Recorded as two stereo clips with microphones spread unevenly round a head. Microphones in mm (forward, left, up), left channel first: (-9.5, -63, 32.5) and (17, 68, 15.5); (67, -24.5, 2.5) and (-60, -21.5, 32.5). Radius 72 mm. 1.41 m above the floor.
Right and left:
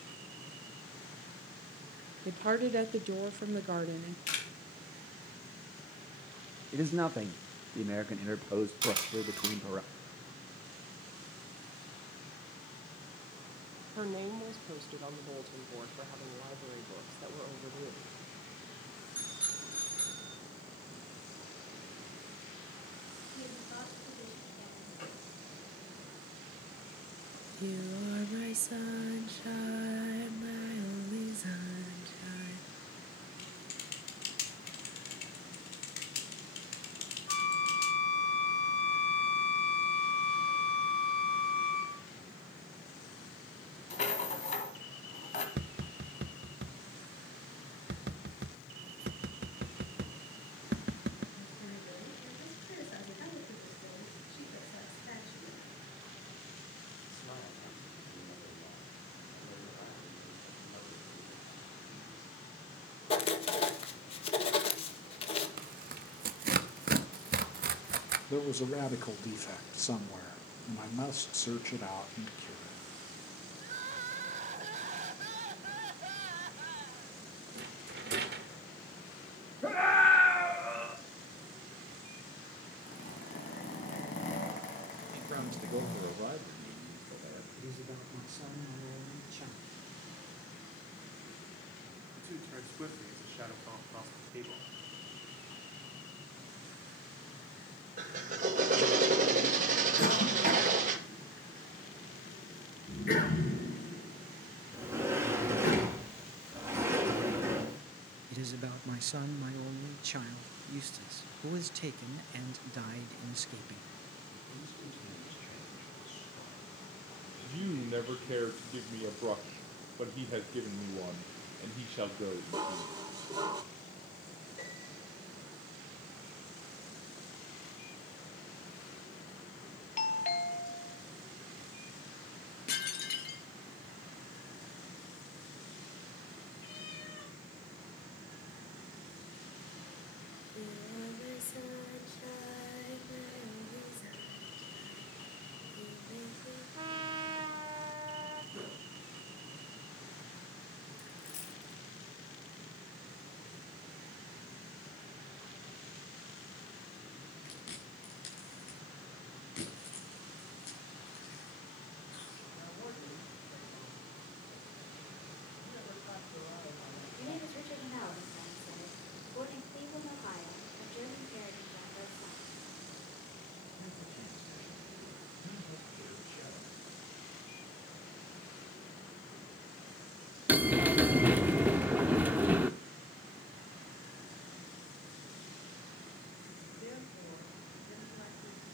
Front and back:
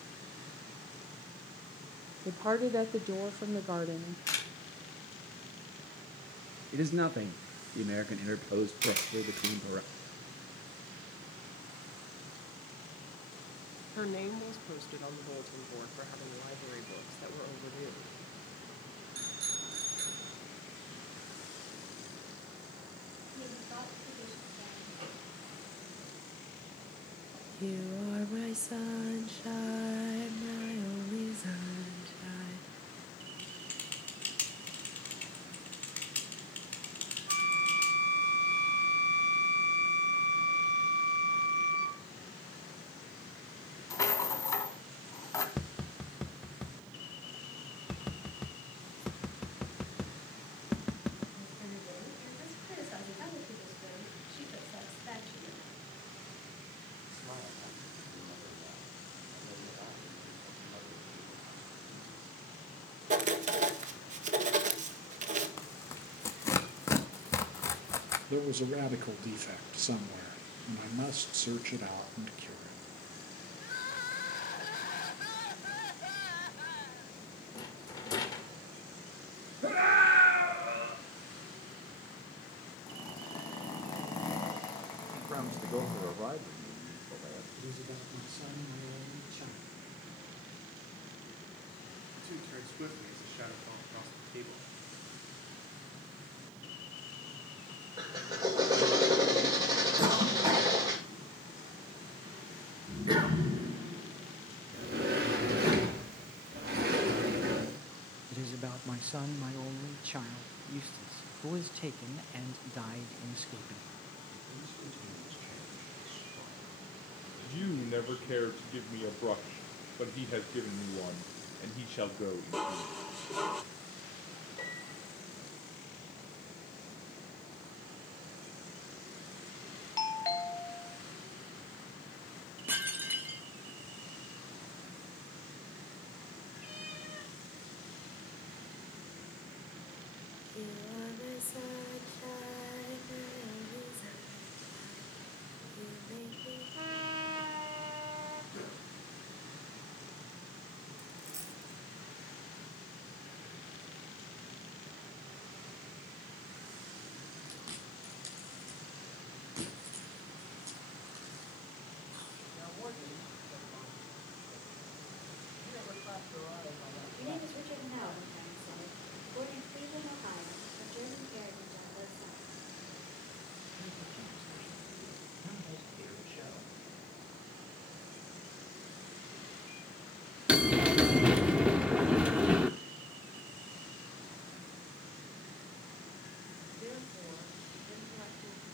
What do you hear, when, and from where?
2.2 s a woman speaking: 110° left, 0.8 m
4.3 s a camera shutter: 70° right, 3.5 m
6.7 s a man speaking: 155° left, 0.7 m
8.8 s a camera shutter: 135° left, 4 m
13.9 s a woman speaking: 20° left, 1.1 m
19.1 s a bicycle bell: 160° left, 5 m
23.3 s a woman speaking: 130° right, 8 m
25.0 s a gunshot: 135° right, 8 m
27.3 s singing: 100° left, 0.8 m
33.4 s typing on a keyboard: 85° right, 3 m
37.3 s a flute: 145° right, 7.5 m
43.9 s a rattle: 75° right, 2 m
45.6 s tapping: 95° left, 0.7 m
51.4 s a woman speaking: 95° right, 9 m
57.1 s a man speaking: 135° right, 9 m
63.1 s writing: 150° right, 1.7 m
65.6 s tearing paper: 75° left, 1.0 m
68.3 s a man speaking: 170° right, 1.4 m
73.6 s crying: 40° left, 0.6 m
77.5 s a rattle: 70° left, 2.0 m
79.6 s a scream: 175° left, 4 m
82.9 s a zipper: 70° right, 3 m
85.1 s a man speaking: 105° left, 2 m
87.6 s a man speaking: 140° left, 3.5 m
92.2 s a man speaking: 155° left, 4 m
98.0 s a drill: 110° left, 2.5 m
100.0 s a cough: 130° right, 9.5 m
104.7 s a sliding door: 150° left, 3 m
108.3 s a man speaking: 100° left, 0.5 m
114.3 s a man speaking: 140° right, 7 m
117.5 s a man speaking: 35° left, 1.0 m
122.5 s dishes clattering: 125° left, 0.6 m
124.6 s a piano: 60° right, 6 m
130.0 s a doorbell: 60° right, 1.2 m
132.7 s dishes clattering: 115° right, 1.2 m
136.6 s a cat meowing: 105° right, 8.5 m
140.3 s singing: 85° right, 1.9 m
146.8 s a trumpet: 135° left, 1.0 m
148.5 s a whoosh: straight ahead, 3.5 m
151.0 s a dropped coin: 125° right, 2.5 m
157.4 s chewing: 115° right, 8 m
162.6 s a man speaking: 90° right, 8 m
167.2 s a woman speaking: 145° right, 4 m
173.8 s a man speaking: 110° right, 8 m
180.5 s a bell: 160° left, 1.0 m
186.8 s a woman speaking: 105° right, 5.5 m